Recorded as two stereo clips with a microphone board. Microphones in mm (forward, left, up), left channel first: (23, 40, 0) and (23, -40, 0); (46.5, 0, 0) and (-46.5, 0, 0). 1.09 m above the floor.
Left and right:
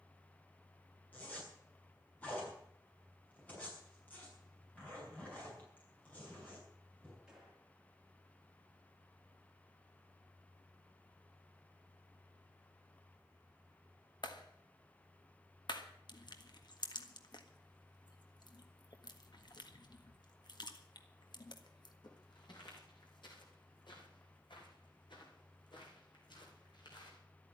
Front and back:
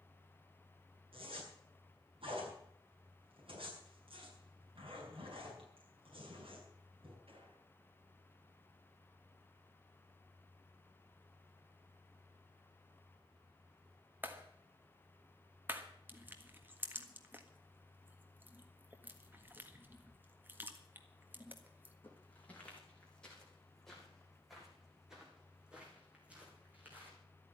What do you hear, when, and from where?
1.1 s a zipper: 160° left, 6.5 m
7.3 s a gunshot: 175° right, 4.5 m
14.2 s a clap: 110° left, 1.9 m
16.1 s crushing: 110° left, 1.6 m
22.0 s footsteps: 70° left, 4 m; by 27.2 s 110° left, 4 m